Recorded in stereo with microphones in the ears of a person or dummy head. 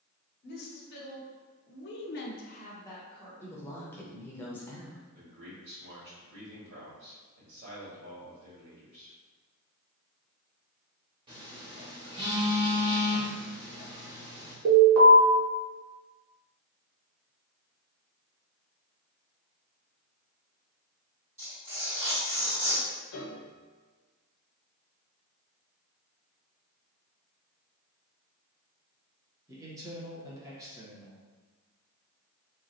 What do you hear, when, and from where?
0.4 s a woman speaking: 50° left (ahead or behind), 1.4 m; by 3.5 s 5° right (ahead or behind), 0.7 m
3.4 s a woman speaking: 15° left (ahead or behind), 0.6 m
5.1 s a man speaking: 65° right (ahead or behind), 1.9 m
11.3 s a phone buzzing: 25° right (ahead or behind), 0.9 m
14.7 s an alarm: 70° right (ahead or behind), 0.9 m
21.4 s tearing paper: 15° right (ahead or behind), 1.8 m
23.1 s a piano: 75° left (ahead or behind), 0.8 m
29.5 s a man speaking: 20° right (ahead or behind), 0.7 m